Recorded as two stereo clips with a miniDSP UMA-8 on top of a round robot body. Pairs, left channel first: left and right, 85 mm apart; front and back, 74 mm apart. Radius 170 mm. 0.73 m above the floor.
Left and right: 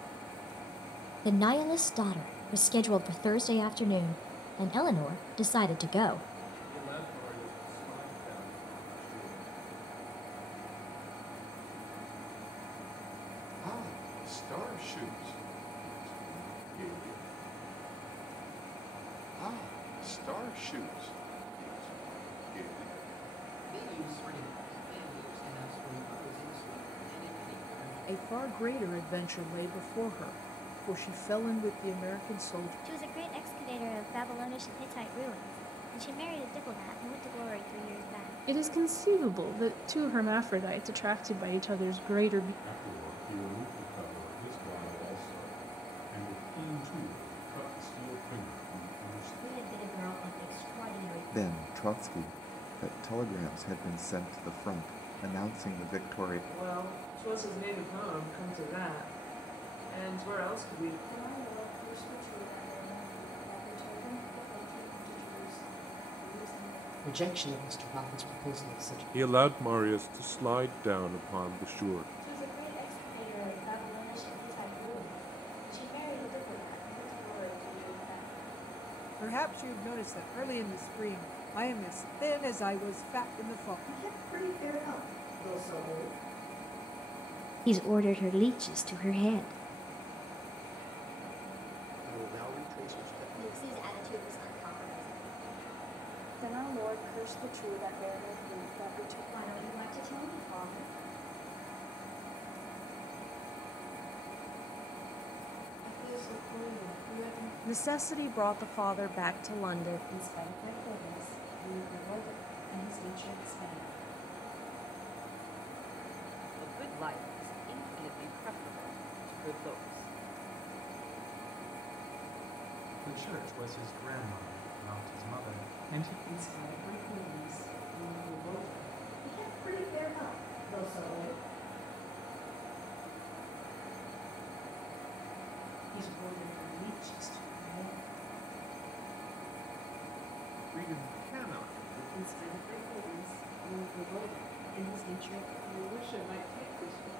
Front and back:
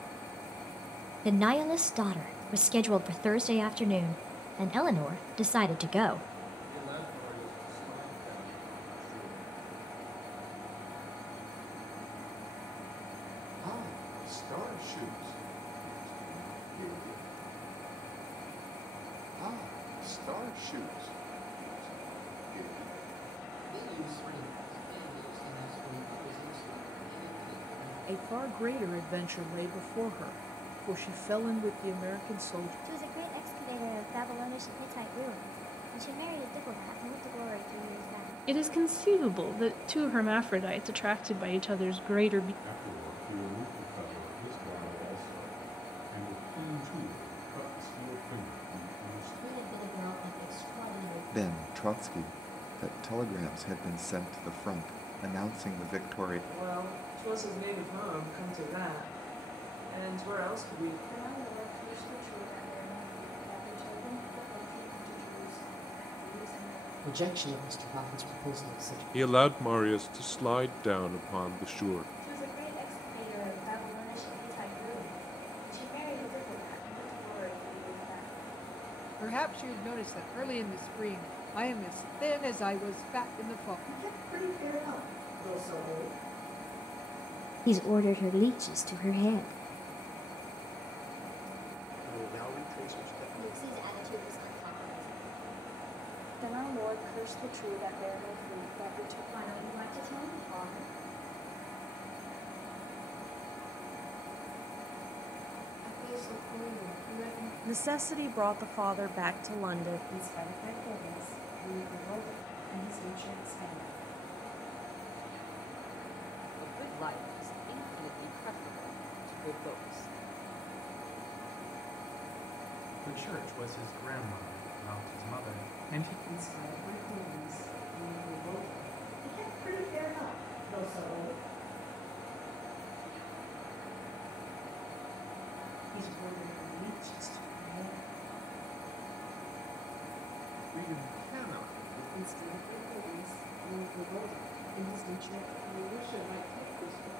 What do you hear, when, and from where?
1.2 s a woman speaking: 105° left, 0.8 m
6.7 s a man speaking: 150° left, 4 m
13.6 s a man speaking: straight behind, 4.5 m
19.4 s a man speaking: 170° left, 1.4 m
23.7 s a man speaking: 165° right, 6 m
28.1 s a woman speaking: 140° left, 0.8 m
32.9 s a woman speaking: 175° left, 1.0 m
38.5 s a woman speaking: 110° right, 0.8 m
42.6 s a man speaking: 135° left, 9.5 m
49.4 s a woman speaking: 165° left, 8.5 m
51.3 s a man speaking: 90° left, 1.0 m
56.5 s a woman speaking: 155° left, 3 m
61.1 s a woman speaking: 55° left, 6.5 m
67.0 s a man speaking: 175° right, 3 m
69.1 s a man speaking: 80° right, 0.5 m
72.2 s a woman speaking: 50° left, 6.5 m
79.2 s a woman speaking: 55° left, 0.7 m
83.9 s a woman speaking: 130° left, 6.5 m
87.7 s a woman speaking: 15° left, 0.7 m
92.0 s a man speaking: 45° right, 2.5 m
93.4 s a woman speaking: 170° left, 7 m
96.4 s a woman speaking: 140° right, 2.5 m
99.3 s a woman speaking: 120° left, 8.5 m
105.8 s a woman speaking: 95° left, 5 m
107.7 s a woman speaking: 140° left, 0.6 m
110.1 s a woman speaking: 60° left, 5 m
116.6 s a man speaking: 20° right, 2.5 m
123.0 s a man speaking: 50° right, 3 m
126.3 s a woman speaking: 60° left, 6.5 m
129.2 s a woman speaking: 100° left, 6.5 m
135.9 s a woman speaking: 135° left, 6 m
140.7 s a man speaking: 150° right, 2.0 m
142.1 s a woman speaking: 165° left, 9 m
145.6 s a woman speaking: 170° right, 2.5 m